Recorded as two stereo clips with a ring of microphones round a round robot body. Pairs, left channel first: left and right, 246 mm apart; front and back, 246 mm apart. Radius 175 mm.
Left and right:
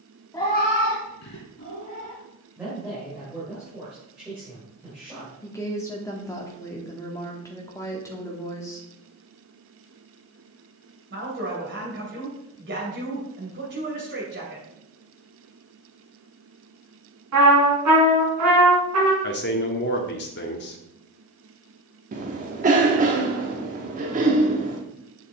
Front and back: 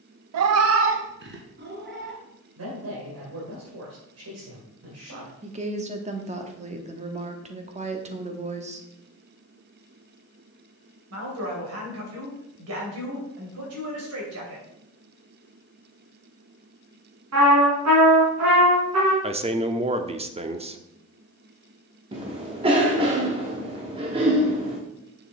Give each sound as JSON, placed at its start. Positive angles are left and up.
{"t": 0.3, "sound": "a cat meowing", "azimuth_deg": 175, "distance_m": 0.6}
{"t": 2.6, "sound": "a man speaking", "azimuth_deg": -175, "distance_m": 2.5}
{"t": 5.4, "sound": "a woman speaking", "azimuth_deg": 155, "distance_m": 1.2}
{"t": 11.1, "sound": "a woman speaking", "azimuth_deg": -145, "distance_m": 2.5}
{"t": 17.3, "sound": "a trumpet", "azimuth_deg": -135, "distance_m": 3.0}
{"t": 19.2, "sound": "a man speaking", "azimuth_deg": 120, "distance_m": 0.9}
{"t": 22.1, "sound": "a cough", "azimuth_deg": -125, "distance_m": 0.9}